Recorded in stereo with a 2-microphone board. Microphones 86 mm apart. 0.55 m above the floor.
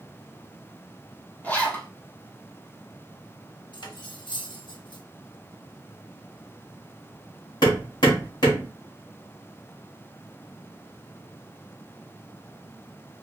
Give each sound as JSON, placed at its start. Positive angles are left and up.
{"t": 1.4, "sound": "a zipper", "side_deg": 20, "distance_m": 0.9}
{"t": 3.7, "sound": "cutlery clinking", "side_deg": 65, "distance_m": 0.7}
{"t": 7.6, "sound": "hammering", "side_deg": 60, "distance_m": 1.7}